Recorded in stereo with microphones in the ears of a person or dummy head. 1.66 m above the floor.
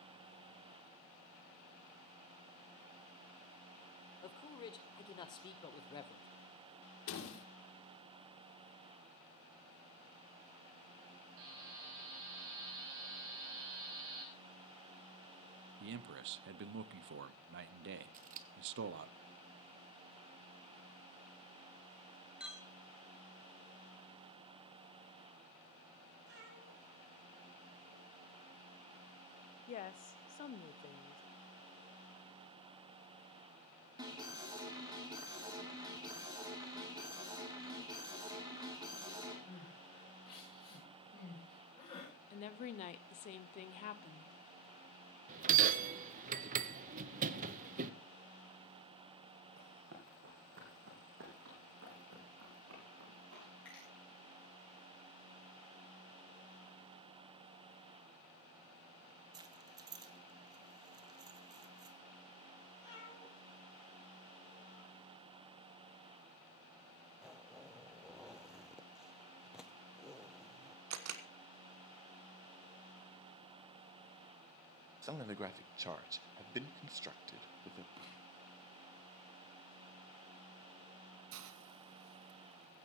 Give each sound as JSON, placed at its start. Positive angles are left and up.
{"t": 4.2, "sound": "a man speaking", "side_deg": 20, "distance_m": 0.8}
{"t": 7.1, "sound": "a door slam", "side_deg": 70, "distance_m": 2.5}
{"t": 11.4, "sound": "a buzzer", "side_deg": -75, "distance_m": 9.5}
{"t": 15.8, "sound": "a man speaking", "side_deg": -55, "distance_m": 0.5}
{"t": 18.1, "sound": "scissors", "side_deg": -40, "distance_m": 1.0}
{"t": 22.4, "sound": "a clink", "side_deg": -5, "distance_m": 1.2}
{"t": 26.3, "sound": "a cat meowing", "side_deg": -50, "distance_m": 2.0}
{"t": 29.7, "sound": "a woman speaking", "side_deg": 40, "distance_m": 0.7}
{"t": 34.0, "sound": "an alarm", "side_deg": -20, "distance_m": 3.0}
{"t": 39.5, "sound": "crying", "side_deg": 25, "distance_m": 8.0}
{"t": 42.3, "sound": "a woman speaking", "side_deg": 40, "distance_m": 0.7}
{"t": 45.3, "sound": "a bell", "side_deg": -40, "distance_m": 0.9}
{"t": 49.6, "sound": "running footsteps", "side_deg": -50, "distance_m": 3.0}
{"t": 53.6, "sound": "a finger snap", "side_deg": 5, "distance_m": 8.5}
{"t": 59.3, "sound": "keys jangling", "side_deg": -20, "distance_m": 0.7}
{"t": 62.8, "sound": "a cat meowing", "side_deg": -15, "distance_m": 8.5}
{"t": 67.2, "sound": "a zipper", "side_deg": -5, "distance_m": 0.8}
{"t": 70.9, "sound": "a camera shutter", "side_deg": -75, "distance_m": 1.2}
{"t": 75.0, "sound": "a man speaking", "side_deg": -15, "distance_m": 0.7}
{"t": 78.0, "sound": "writing", "side_deg": -25, "distance_m": 3.0}
{"t": 81.3, "sound": "a hiss", "side_deg": -70, "distance_m": 1.3}